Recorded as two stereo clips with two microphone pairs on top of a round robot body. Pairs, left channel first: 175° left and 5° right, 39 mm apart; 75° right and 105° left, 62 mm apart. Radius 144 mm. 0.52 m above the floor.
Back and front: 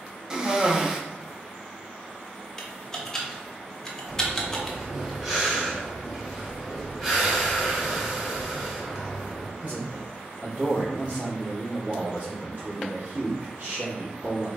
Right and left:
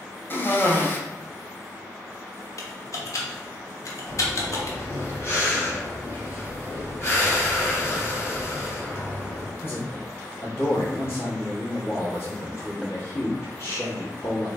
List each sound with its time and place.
0.3 s a cough: 85° right, 0.8 m
2.6 s typing on a keyboard: 115° right, 0.6 m
4.1 s breathing: 100° right, 1.4 m
9.6 s a man speaking: 55° right, 1.5 m